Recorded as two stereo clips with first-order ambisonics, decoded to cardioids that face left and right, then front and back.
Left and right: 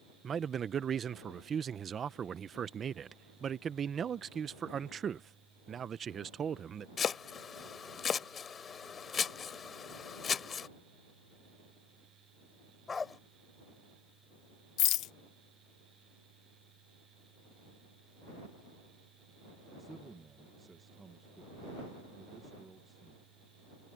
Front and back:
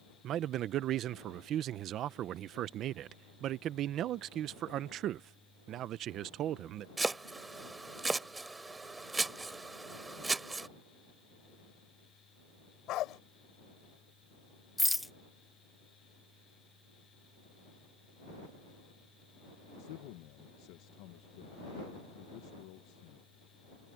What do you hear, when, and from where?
0.2 s a man speaking: 145° right
7.0 s chopping: 115° left
12.9 s a dog barking: 20° left
14.8 s a rattle: 85° left
19.8 s a man speaking: 15° right